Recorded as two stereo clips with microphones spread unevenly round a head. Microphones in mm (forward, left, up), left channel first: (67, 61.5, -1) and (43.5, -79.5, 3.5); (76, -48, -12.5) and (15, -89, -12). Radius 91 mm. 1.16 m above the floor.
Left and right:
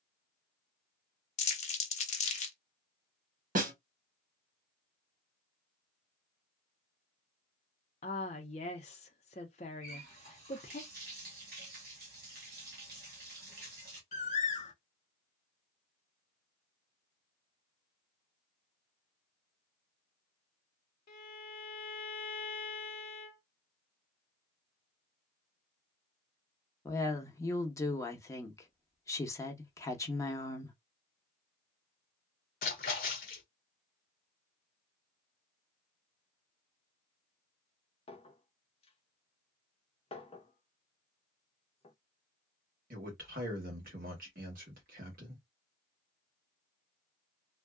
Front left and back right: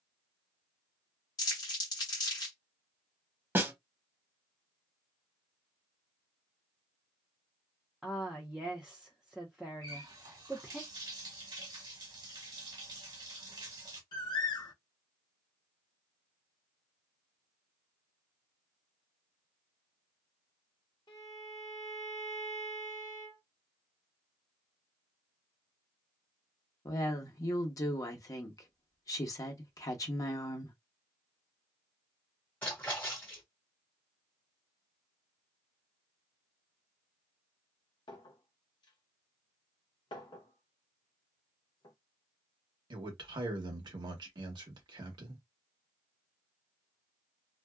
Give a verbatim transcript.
Ah, yes, said Faria. But pets. Well, you'll do, I think, she said, catching my arm. It would tire them too much, answered the captain.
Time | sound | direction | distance
1.4 | crumpling | 70° left | 0.9 m
3.5 | a snare drum | 90° right | 1.0 m
8.0 | a woman speaking | 130° left | 0.6 m
9.8 | a running tap | 130° right | 1.3 m
14.1 | a bird | 60° left | 0.8 m
21.1 | a violin | 75° left | 0.9 m
26.9 | a woman speaking | 20° left | 0.8 m
32.6 | a splash | 115° left | 0.7 m
38.1 | a clink | 35° left | 0.7 m
42.9 | a man speaking | 145° right | 1.0 m